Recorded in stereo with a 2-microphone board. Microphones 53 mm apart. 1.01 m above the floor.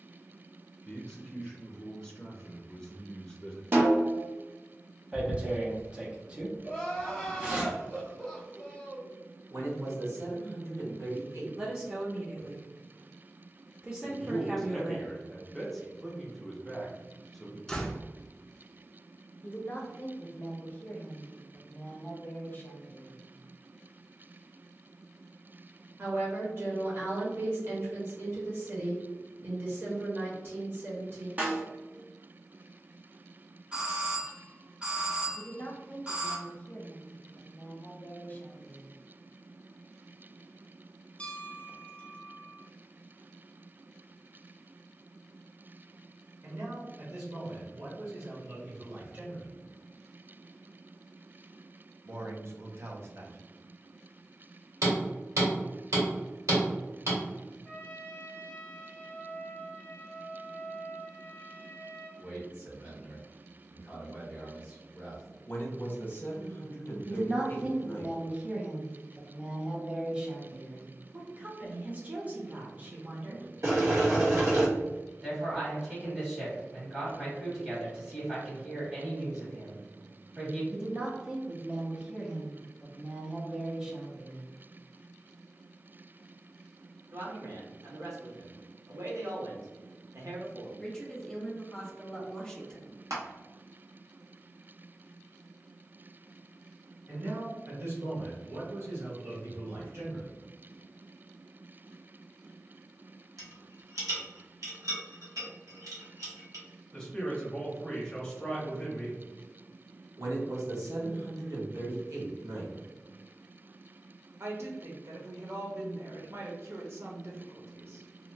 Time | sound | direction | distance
0.8 | a man speaking | 20° left (ahead or behind) | 0.5 m
3.7 | a snare drum | 40° right (ahead or behind) | 0.8 m
5.1 | tearing paper | 25° right (ahead or behind) | 0.8 m
6.6 | crying | 5° left (ahead or behind) | 1.2 m
9.5 | a man speaking | 70° right (ahead or behind) | 1.6 m
11.6 | a woman speaking | 30° right (ahead or behind) | 0.5 m
14.0 | a man speaking | centre (ahead or behind) | 0.7 m
17.7 | a door slam | 10° left (ahead or behind) | 0.5 m
19.4 | a woman speaking | 35° left (ahead or behind) | 0.6 m
26.0 | a woman speaking | 45° right (ahead or behind) | 1.4 m
31.4 | a snare drum | 30° right (ahead or behind) | 0.8 m
33.7 | a doorbell | 20° right (ahead or behind) | 1.3 m
35.4 | a woman speaking | 30° left (ahead or behind) | 0.6 m
41.2 | a bell | 20° left (ahead or behind) | 0.5 m
46.4 | a man speaking | 45° right (ahead or behind) | 0.9 m
52.0 | a man speaking | 50° right (ahead or behind) | 0.7 m
54.8 | hammering | 75° right (ahead or behind) | 1.7 m
57.6 | a trumpet | 25° left (ahead or behind) | 0.6 m
62.2 | a man speaking | 20° right (ahead or behind) | 1.1 m
65.5 | a man speaking | 40° left (ahead or behind) | 0.7 m
67.1 | a woman speaking | 20° right (ahead or behind) | 0.8 m
71.1 | a woman speaking | 30° right (ahead or behind) | 0.7 m
73.6 | boiling | 75° right (ahead or behind) | 1.3 m
75.2 | a man speaking | 20° right (ahead or behind) | 1.4 m
80.7 | a woman speaking | 15° right (ahead or behind) | 0.6 m
87.1 | a man speaking | 70° right (ahead or behind) | 1.0 m
90.8 | a woman speaking | 10° left (ahead or behind) | 0.8 m
93.1 | crushing | 80° right | 0.9 m
97.1 | a man speaking | 55° right (ahead or behind) | 1.9 m
103.4 | a rattle | 85° right | 1.2 m
106.9 | a man speaking | 10° left (ahead or behind) | 1.0 m
110.2 | a man speaking | 80° right | 1.3 m
114.4 | a woman speaking | 50° right (ahead or behind) | 0.8 m